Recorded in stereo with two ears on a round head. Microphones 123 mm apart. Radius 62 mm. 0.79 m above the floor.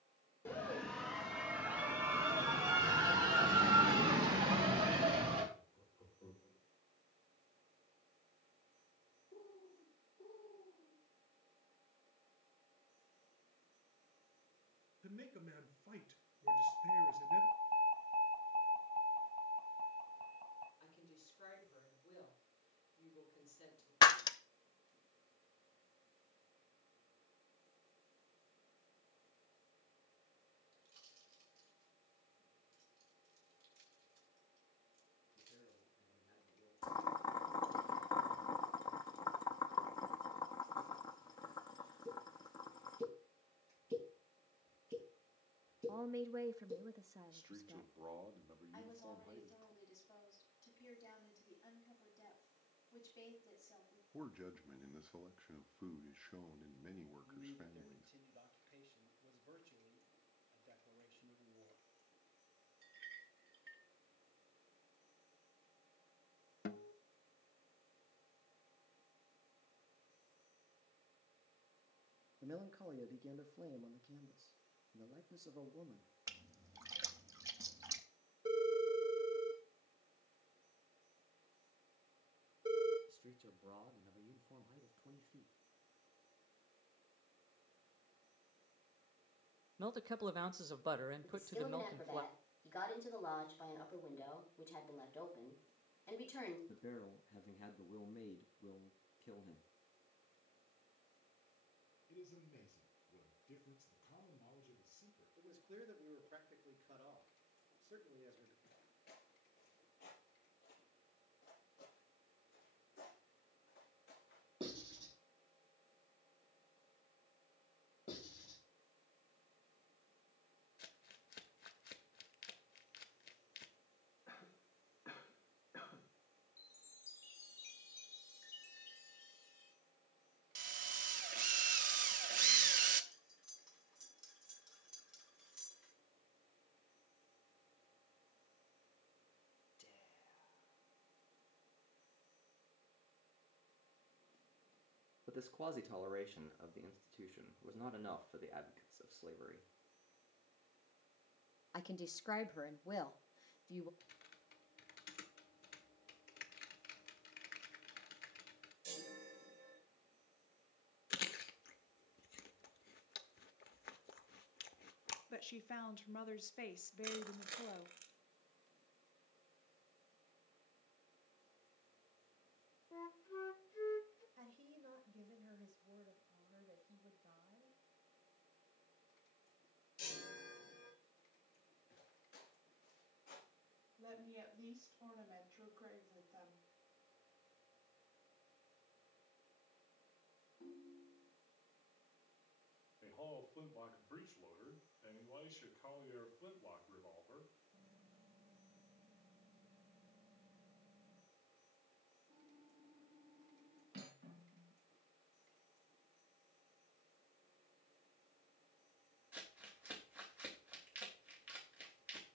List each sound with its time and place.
0.5 s a scream: 20° left (ahead or behind), 2.5 m; by 5.4 s 45° right (ahead or behind), 7 m
5.5 s laughter: 20° left (ahead or behind), 6 m
9.3 s a bird: 55° left (ahead or behind), 8.5 m
15.0 s a man speaking: 70° right (ahead or behind), 2.5 m
16.5 s an alarm: 55° right (ahead or behind), 1.0 m
20.8 s a woman speaking: 50° left (ahead or behind), 8.5 m
24.0 s breaking glass: 30° left (ahead or behind), 0.6 m
30.7 s a pop: 80° right, 4.5 m
35.4 s a man speaking: 70° left (ahead or behind), 7.5 m
36.8 s boiling: 30° left (ahead or behind), 0.8 m
42.0 s a pop: 25° right (ahead or behind), 4 m
45.9 s a woman speaking: 25° right (ahead or behind), 0.8 m
47.3 s a man speaking: 35° right (ahead or behind), 1.7 m
48.7 s a woman speaking: 25° left (ahead or behind), 5.5 m
54.1 s a man speaking: 10° right (ahead or behind), 0.7 m
57.2 s a man speaking: 80° right, 3 m
62.8 s a clink: 75° right (ahead or behind), 1.4 m
66.7 s a guitar: 75° left (ahead or behind), 0.5 m
72.4 s a man speaking: 25° right (ahead or behind), 1.1 m
76.3 s a splash: 25° right (ahead or behind), 0.8 m
78.5 s a phone ringing: 30° right (ahead or behind), 2 m
83.1 s a man speaking: 40° right (ahead or behind), 1.4 m
89.8 s a man speaking: 30° right (ahead or behind), 0.6 m
91.2 s a woman speaking: 15° left (ahead or behind), 5 m
96.7 s a man speaking: 50° left (ahead or behind), 1.0 m
102.1 s a man speaking: 85° left, 6 m
105.4 s a man speaking: 55° right (ahead or behind), 2.5 m
108.6 s footsteps: 80° left, 5.5 m; by 114.4 s 85° left, 11 m
114.6 s writing: 45° right (ahead or behind), 5 m
118.1 s writing: 65° left (ahead or behind), 9 m
120.8 s crumpling: 75° left (ahead or behind), 0.9 m
124.3 s a cough: 20° left (ahead or behind), 1.4 m
126.6 s a chime: 20° left (ahead or behind), 2 m
130.6 s a drill: 65° right (ahead or behind), 0.7 m
133.1 s cutlery clinking: 5° right (ahead or behind), 4 m
139.8 s whispering: 45° left (ahead or behind), 1.4 m
145.3 s a man speaking: 45° right (ahead or behind), 1.0 m
151.7 s a woman speaking: 30° left (ahead or behind), 0.8 m
154.0 s typing on a keyboard: 75° left (ahead or behind), 0.9 m
158.8 s a chime: 80° right, 6 m
161.1 s chewing: 80° left, 0.8 m
165.3 s a woman speaking: 65° left (ahead or behind), 0.9 m
167.0 s crushing: 70° right (ahead or behind), 1.3 m
172.9 s a flute: 25° left (ahead or behind), 0.6 m
174.4 s a woman speaking: 60° right (ahead or behind), 1.9 m
180.0 s a chime: 75° left (ahead or behind), 9 m
181.9 s footsteps: 80° left, 8.5 m; by 183.5 s 75° left (ahead or behind), 10 m
184.0 s a woman speaking: 30° right (ahead or behind), 5 m
190.6 s a ringtone: 80° left, 3.5 m
193.0 s a man speaking: 30° left (ahead or behind), 3.5 m
197.7 s typing on a keyboard: 50° right (ahead or behind), 7.5 m
203.9 s cutlery clinking: 85° right, 4 m
209.3 s crumpling: 15° right (ahead or behind), 3.5 m